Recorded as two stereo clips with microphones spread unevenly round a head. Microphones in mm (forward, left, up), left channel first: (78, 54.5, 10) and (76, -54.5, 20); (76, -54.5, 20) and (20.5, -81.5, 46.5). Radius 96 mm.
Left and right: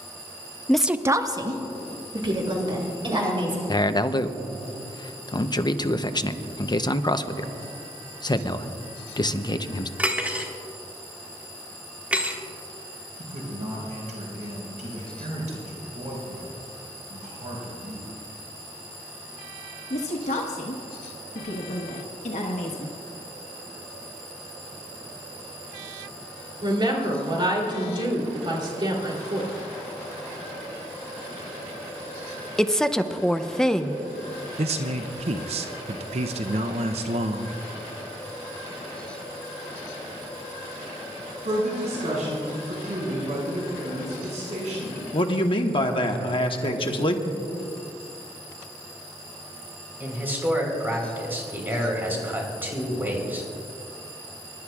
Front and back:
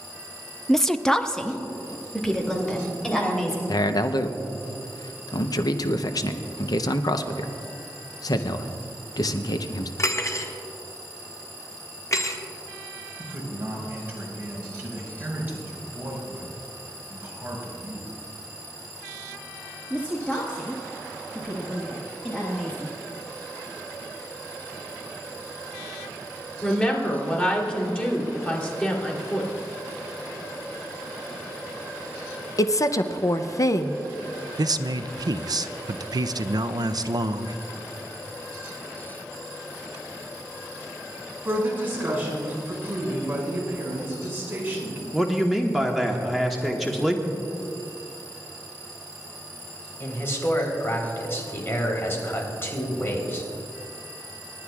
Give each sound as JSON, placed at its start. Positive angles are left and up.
{"t": 0.7, "sound": "a woman speaking", "azimuth_deg": 35, "distance_m": 0.6}
{"t": 3.7, "sound": "a man speaking", "azimuth_deg": 35, "distance_m": 0.8}
{"t": 10.0, "sound": "cutlery clinking", "azimuth_deg": -15, "distance_m": 1.7}
{"t": 13.2, "sound": "a man speaking", "azimuth_deg": -90, "distance_m": 5.0}
{"t": 19.9, "sound": "a woman speaking", "azimuth_deg": 100, "distance_m": 1.2}
{"t": 26.6, "sound": "a woman speaking", "azimuth_deg": -45, "distance_m": 3.0}
{"t": 32.6, "sound": "a woman speaking", "azimuth_deg": 5, "distance_m": 0.6}
{"t": 34.6, "sound": "a man speaking", "azimuth_deg": -125, "distance_m": 0.6}
{"t": 41.5, "sound": "a woman speaking", "azimuth_deg": -90, "distance_m": 6.0}
{"t": 45.1, "sound": "a man speaking", "azimuth_deg": 95, "distance_m": 1.1}
{"t": 50.0, "sound": "a man speaking", "azimuth_deg": -20, "distance_m": 4.0}